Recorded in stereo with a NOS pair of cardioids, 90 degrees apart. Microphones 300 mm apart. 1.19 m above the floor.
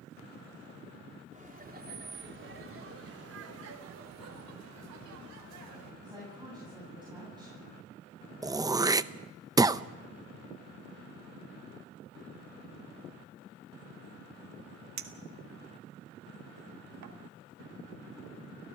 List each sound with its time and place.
1.3 s laughter: 25° right, 3.5 m; by 5.9 s 70° right, 6 m
6.0 s a woman speaking: 15° right, 8.5 m
8.4 s throat clearing: 10° right, 0.6 m
15.0 s a clink: 65° right, 1.7 m